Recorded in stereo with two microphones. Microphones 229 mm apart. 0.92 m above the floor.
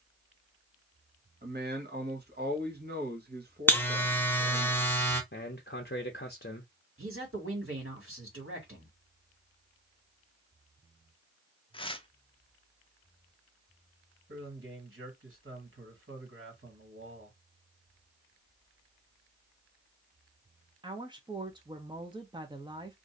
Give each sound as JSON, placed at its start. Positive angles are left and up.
{"t": 1.4, "sound": "a man speaking", "side_deg": -45, "distance_m": 1.3}
{"t": 3.7, "sound": "a buzzer", "side_deg": 10, "distance_m": 0.7}
{"t": 5.3, "sound": "a man speaking", "side_deg": 45, "distance_m": 0.7}
{"t": 7.0, "sound": "a man speaking", "side_deg": -65, "distance_m": 1.9}
{"t": 11.7, "sound": "tearing paper", "side_deg": 20, "distance_m": 0.5}
{"t": 14.3, "sound": "a man speaking", "side_deg": -60, "distance_m": 2.0}
{"t": 20.8, "sound": "a woman speaking", "side_deg": -20, "distance_m": 0.9}